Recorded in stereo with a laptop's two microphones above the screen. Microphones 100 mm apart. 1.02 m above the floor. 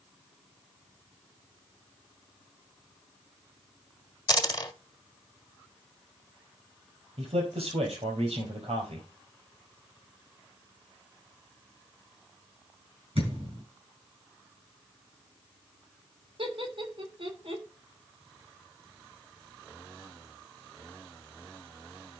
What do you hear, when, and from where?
4.3 s a dropped coin: 40° left (ahead or behind), 1.4 m
7.2 s a man speaking: 85° right, 4.5 m
13.2 s a thud: 75° right (ahead or behind), 8 m
16.4 s laughter: 65° right (ahead or behind), 3 m